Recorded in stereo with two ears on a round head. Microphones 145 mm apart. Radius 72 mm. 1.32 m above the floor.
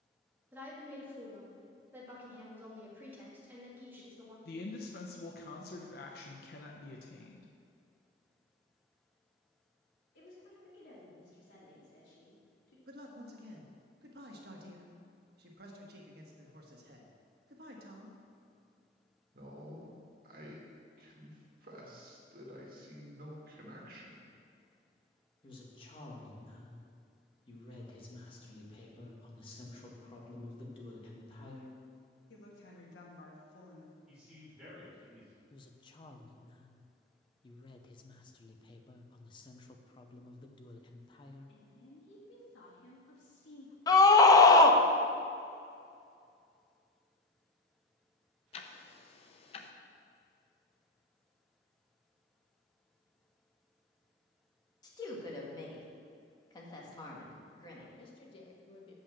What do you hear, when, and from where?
0.5 s a woman speaking: 10° right (ahead or behind), 2 m
4.5 s a man speaking: 65° left (ahead or behind), 0.8 m
10.2 s a woman speaking: 55° left (ahead or behind), 3 m
12.9 s a man speaking: 65° right (ahead or behind), 1.4 m
19.3 s a man speaking: 60° right (ahead or behind), 1.9 m
25.4 s a woman speaking: 35° left (ahead or behind), 1.8 m
32.3 s a woman speaking: 80° left, 2 m
34.1 s a man speaking: 5° right (ahead or behind), 3.5 m
35.5 s a woman speaking: 30° left (ahead or behind), 0.8 m
41.5 s a woman speaking: 85° left, 2.5 m
43.9 s a scream: 20° left (ahead or behind), 0.8 m
48.5 s ticking: 35° left (ahead or behind), 0.7 m
54.8 s a woman speaking: 25° left (ahead or behind), 1.6 m
58.0 s a woman speaking: 35° left (ahead or behind), 1.4 m